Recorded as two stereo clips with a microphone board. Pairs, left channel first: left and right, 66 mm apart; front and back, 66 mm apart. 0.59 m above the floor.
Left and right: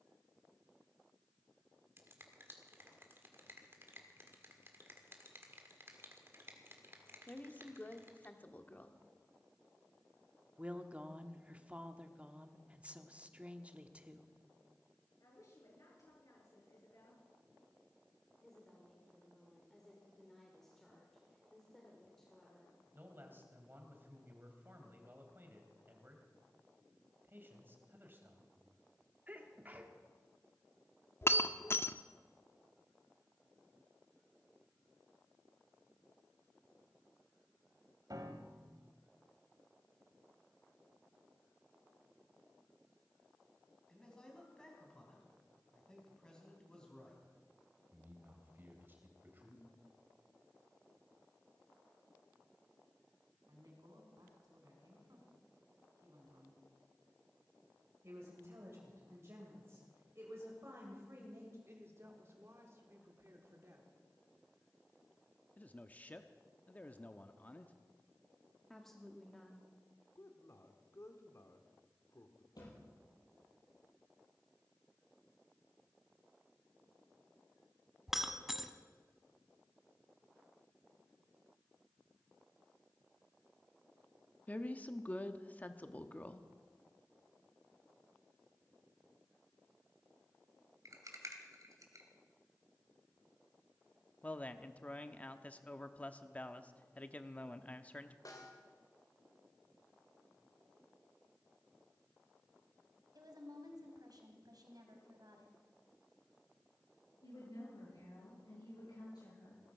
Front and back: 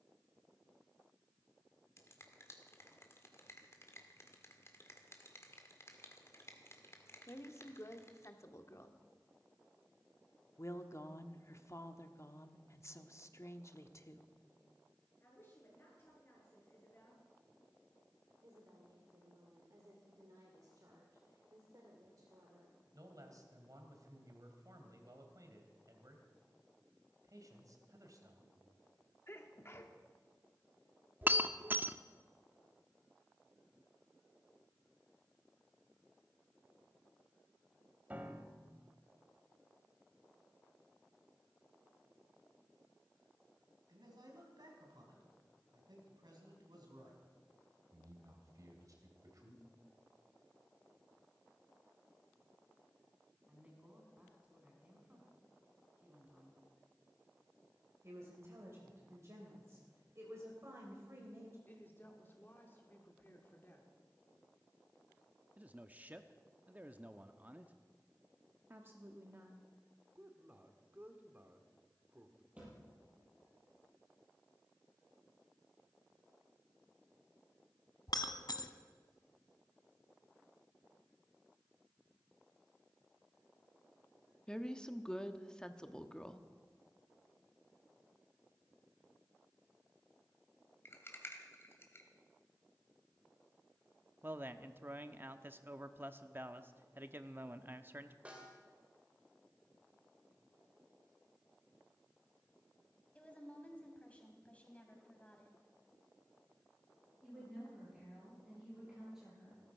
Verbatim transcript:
Here is some good, sensible girl. Will gone, her father gone, and so strangely too. I wish you would not talk nonsense, Isabel. Isabel looked for a moment as if to deny this charge. Instead of which, however, no less than one with whom you were formerly well acquainted, Edward. Patience Heatherstone. And as I look back upon it, I think the president was right. You need not fear to speak the truth. And they go back to where I came from, he went on. He was intelligent and generous. It was a fine, free nature. It is doubtless wise to be prepared for death. It is no ship, and there is no one on it. Absolutely none. Good lad, good lad. Perfect. Marry some good, sensible girl. Well then, in throwing out this overplus of ballast, at a given moment I am certain to... It was a moment's impression, but she never forgot it. He would know her peril, and he would come to her.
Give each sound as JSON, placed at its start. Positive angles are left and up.
{"t": 2.0, "sound": "a finger snap", "azimuth_deg": -40, "distance_m": 1.8}
{"t": 7.3, "sound": "a woman speaking", "azimuth_deg": 30, "distance_m": 1.2}
{"t": 10.6, "sound": "a woman speaking", "azimuth_deg": -25, "distance_m": 1.1}
{"t": 15.2, "sound": "a woman speaking", "azimuth_deg": 55, "distance_m": 8.5}
{"t": 18.4, "sound": "a woman speaking", "azimuth_deg": 175, "distance_m": 2.5}
{"t": 22.9, "sound": "a man speaking", "azimuth_deg": -145, "distance_m": 2.5}
{"t": 29.3, "sound": "a sneeze", "azimuth_deg": -35, "distance_m": 1.2}
{"t": 31.2, "sound": "breaking glass", "azimuth_deg": 125, "distance_m": 0.5}
{"t": 38.1, "sound": "a piano", "azimuth_deg": -115, "distance_m": 1.3}
{"t": 43.9, "sound": "a man speaking", "azimuth_deg": 170, "distance_m": 4.0}
{"t": 47.9, "sound": "a man speaking", "azimuth_deg": -145, "distance_m": 3.5}
{"t": 53.5, "sound": "a woman speaking", "azimuth_deg": -110, "distance_m": 4.5}
{"t": 58.0, "sound": "a woman speaking", "azimuth_deg": -135, "distance_m": 3.0}
{"t": 61.7, "sound": "a woman speaking", "azimuth_deg": -50, "distance_m": 1.8}
{"t": 65.6, "sound": "a man speaking", "azimuth_deg": 135, "distance_m": 0.7}
{"t": 68.7, "sound": "a woman speaking", "azimuth_deg": 170, "distance_m": 1.3}
{"t": 70.2, "sound": "a man speaking", "azimuth_deg": 120, "distance_m": 1.5}
{"t": 72.6, "sound": "a thud", "azimuth_deg": 110, "distance_m": 6.5}
{"t": 78.1, "sound": "breaking glass", "azimuth_deg": -5, "distance_m": 1.0}
{"t": 84.5, "sound": "a woman speaking", "azimuth_deg": 60, "distance_m": 0.9}
{"t": 90.8, "sound": "a rattle", "azimuth_deg": -55, "distance_m": 2.0}
{"t": 94.2, "sound": "a man speaking", "azimuth_deg": 145, "distance_m": 0.7}
{"t": 98.2, "sound": "a snare drum", "azimuth_deg": 110, "distance_m": 2.5}
{"t": 103.2, "sound": "a woman speaking", "azimuth_deg": -70, "distance_m": 3.0}
{"t": 107.2, "sound": "a woman speaking", "azimuth_deg": 95, "distance_m": 9.5}